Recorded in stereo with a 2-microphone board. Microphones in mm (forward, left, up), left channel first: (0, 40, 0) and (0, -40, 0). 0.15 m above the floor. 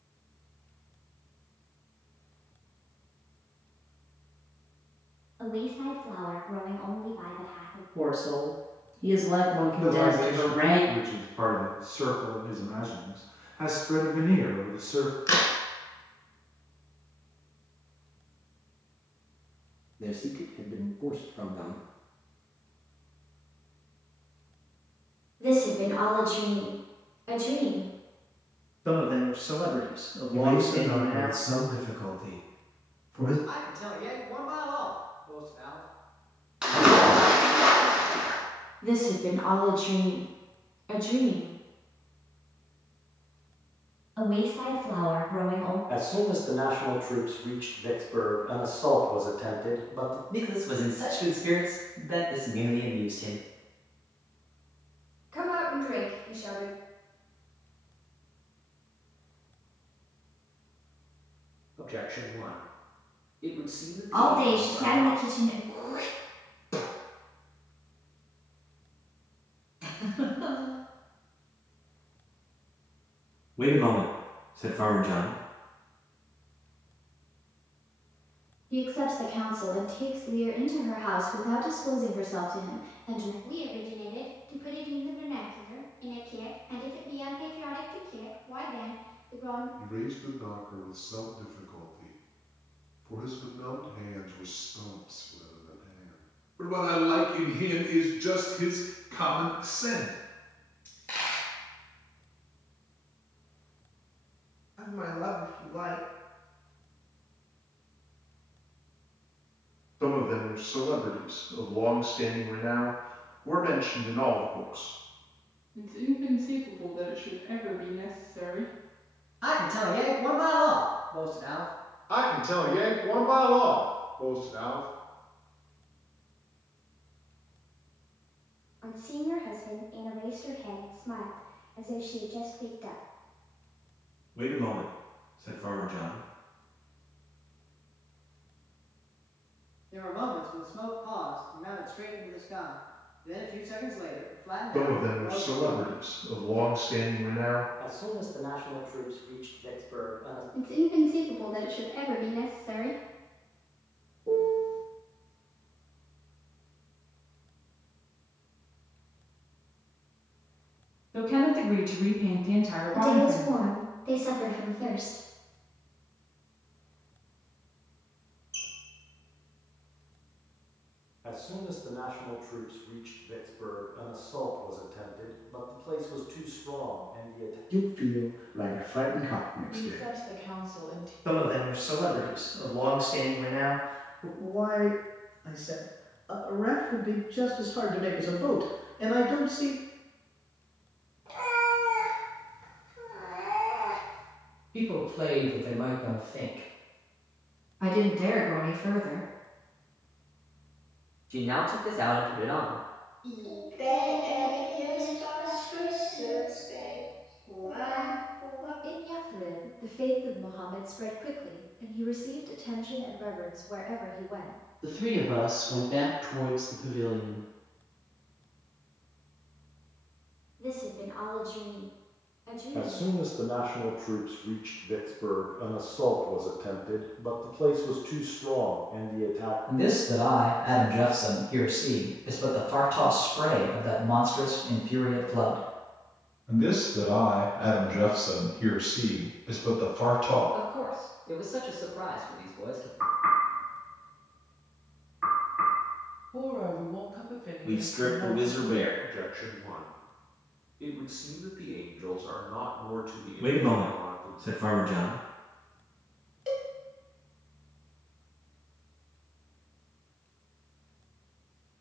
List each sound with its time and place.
5.4 s a woman speaking: 20° right (ahead or behind), 1.4 m; by 7.8 s 30° left (ahead or behind), 1.5 m
8.0 s a woman speaking: 35° right (ahead or behind), 1.9 m
9.8 s a man speaking: 10° right (ahead or behind), 1.3 m
15.3 s a crack: 40° left (ahead or behind), 0.5 m
20.0 s a man speaking: 25° left (ahead or behind), 1.3 m
25.4 s a woman speaking: 35° right (ahead or behind), 1.6 m
28.9 s a man speaking: 10° left (ahead or behind), 1.6 m
30.3 s a man speaking: 25° right (ahead or behind), 1.9 m
33.5 s a man speaking: centre (ahead or behind), 1.1 m
36.6 s a splash: 10° right (ahead or behind), 0.5 m
38.8 s a woman speaking: 10° left (ahead or behind), 1.1 m
44.2 s a woman speaking: 5° right (ahead or behind), 1.3 m
45.9 s a man speaking: 25° right (ahead or behind), 1.2 m
50.3 s a man speaking: 20° right (ahead or behind), 1.3 m
55.3 s a woman speaking: 20° right (ahead or behind), 1.1 m
61.8 s a man speaking: 25° right (ahead or behind), 1.6 m
64.1 s a woman speaking: 40° right (ahead or behind), 1.3 m
65.7 s throat clearing: 35° left (ahead or behind), 0.6 m
69.8 s a giggle: 15° right (ahead or behind), 0.8 m
73.6 s a man speaking: 20° left (ahead or behind), 1.4 m
78.7 s a woman speaking: 15° left (ahead or behind), 1.6 m
83.4 s a woman speaking: 30° left (ahead or behind), 1.3 m
89.8 s a man speaking: 5° left (ahead or behind), 1.1 m
96.6 s a man speaking: 30° right (ahead or behind), 1.5 m
100.8 s a dropped coin: 25° left (ahead or behind), 0.6 m
104.8 s a woman speaking: 5° left (ahead or behind), 2.0 m
110.0 s a man speaking: 20° left (ahead or behind), 1.1 m
115.8 s a woman speaking: 35° right (ahead or behind), 1.2 m
119.4 s a man speaking: 15° right (ahead or behind), 1.7 m
122.1 s a man speaking: 25° left (ahead or behind), 1.2 m
128.8 s a woman speaking: 20° left (ahead or behind), 1.4 m
134.3 s a man speaking: 30° left (ahead or behind), 1.3 m
139.9 s a man speaking: 20° left (ahead or behind), 1.5 m
144.7 s a man speaking: 35° right (ahead or behind), 1.9 m
147.8 s a man speaking: 20° right (ahead or behind), 1.0 m
150.5 s a woman speaking: 20° left (ahead or behind), 1.4 m
154.3 s a piano: 70° right (ahead or behind), 0.6 m
161.1 s a woman speaking: 10° right (ahead or behind), 1.8 m
162.9 s a woman speaking: 20° left (ahead or behind), 1.4 m
168.5 s a squeak: 35° right (ahead or behind), 0.8 m
171.2 s a man speaking: centre (ahead or behind), 1.1 m
177.7 s a man speaking: 20° right (ahead or behind), 1.3 m
179.7 s a woman speaking: centre (ahead or behind), 1.3 m
181.2 s a man speaking: 25° right (ahead or behind), 1.2 m
184.4 s a man speaking: 10° left (ahead or behind), 1.5 m
191.2 s a cat meowing: 65° right (ahead or behind), 1.3 m
194.7 s a man speaking: 20° right (ahead or behind), 1.2 m
197.8 s a woman speaking: 10° right (ahead or behind), 1.4 m
201.3 s a man speaking: 30° right (ahead or behind), 1.6 m
203.2 s singing: 5° right (ahead or behind), 1.0 m
208.8 s a woman speaking: 5° left (ahead or behind), 1.4 m
214.8 s a woman speaking: 10° right (ahead or behind), 1.9 m
220.6 s a woman speaking: 35° left (ahead or behind), 1.4 m
222.7 s a man speaking: 20° left (ahead or behind), 1.7 m
229.7 s a man speaking: 30° right (ahead or behind), 2.0 m
236.5 s a man speaking: 5° right (ahead or behind), 1.8 m
240.5 s a man speaking: 10° left (ahead or behind), 1.8 m
243.0 s knocking: 10° right (ahead or behind), 1.7 m
246.3 s a woman speaking: centre (ahead or behind), 2.0 m
247.6 s a man speaking: 10° right (ahead or behind), 1.2 m
249.0 s a man speaking: 20° right (ahead or behind), 1.0 m
253.4 s a man speaking: 15° right (ahead or behind), 1.3 m
256.5 s a cowbell: 10° right (ahead or behind), 0.8 m